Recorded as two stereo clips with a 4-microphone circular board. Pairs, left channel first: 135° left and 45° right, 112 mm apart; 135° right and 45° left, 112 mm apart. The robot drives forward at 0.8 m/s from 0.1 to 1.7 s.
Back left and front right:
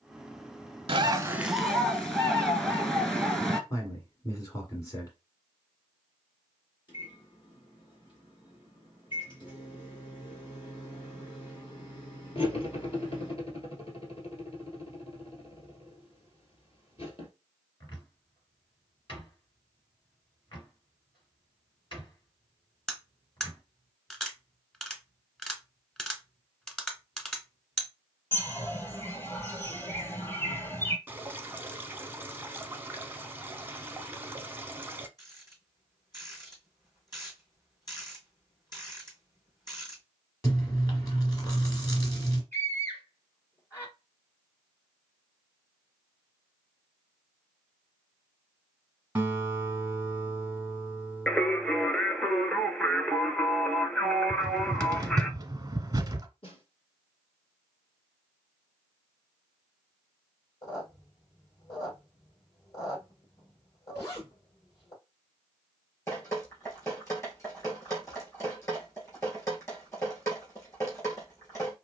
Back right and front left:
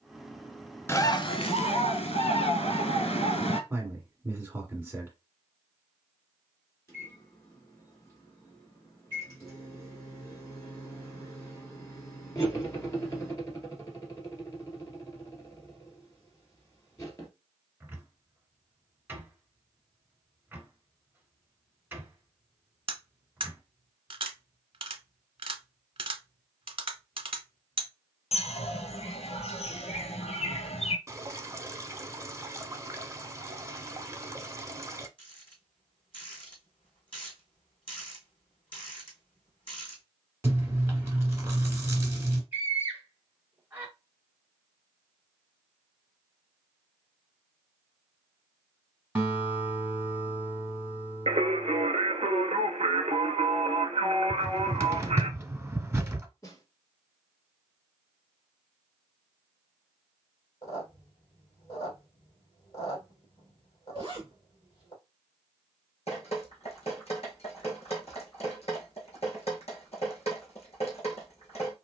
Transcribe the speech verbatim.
Finally, Missus Hawkins said,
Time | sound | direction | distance
0.9 | a bird | 70° right | 0.5 m
3.7 | a man speaking | 100° left | 1.4 m
6.9 | a microwave | 170° left | 2 m
12.3 | cutlery clinking | 165° left | 1.6 m
17.8 | a cupboard door | 115° left | 1.7 m
22.9 | cutlery clinking | 50° left | 0.9 m
28.3 | a bird | 155° right | 0.7 m
31.1 | dripping | 10° left | 0.6 m
35.2 | a rattle | 175° right | 3 m
40.4 | chewing | 100° left | 1.8 m
42.5 | a scream | 100° left | 1.1 m
49.1 | a guitar | 10° left | 1.3 m
51.3 | singing | 55° left | 0.7 m
54.3 | a cupboard door | 5° right | 1.0 m
56.4 | a snare drum | 165° left | 1.4 m
60.6 | a squeak | straight behind | 3 m
64.0 | a zipper | 165° right | 3 m
66.1 | dripping | 165° right | 3 m